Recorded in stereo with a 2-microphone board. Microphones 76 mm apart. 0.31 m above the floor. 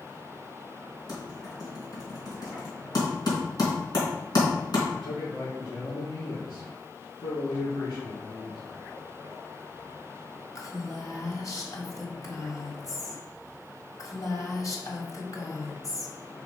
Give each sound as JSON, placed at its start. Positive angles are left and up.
{"t": 1.1, "sound": "typing on a keyboard", "side_deg": 60, "distance_m": 3.0}
{"t": 4.9, "sound": "a man speaking", "side_deg": 65, "distance_m": 3.5}
{"t": 10.6, "sound": "a woman speaking", "side_deg": 45, "distance_m": 1.8}